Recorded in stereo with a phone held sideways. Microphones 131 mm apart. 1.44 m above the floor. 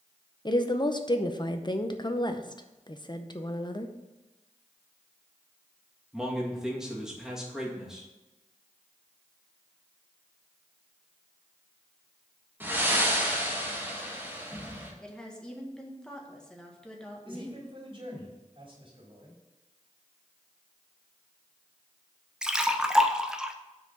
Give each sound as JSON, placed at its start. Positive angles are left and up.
{"t": 0.5, "sound": "a woman speaking", "side_deg": 35, "distance_m": 0.7}
{"t": 6.1, "sound": "a man speaking", "side_deg": -5, "distance_m": 2.0}
{"t": 12.6, "sound": "breathing", "side_deg": -15, "distance_m": 1.8}
{"t": 15.0, "sound": "a woman speaking", "side_deg": 5, "distance_m": 1.5}
{"t": 17.2, "sound": "a man speaking", "side_deg": -40, "distance_m": 3.5}
{"t": 22.4, "sound": "a splash", "side_deg": -5, "distance_m": 0.6}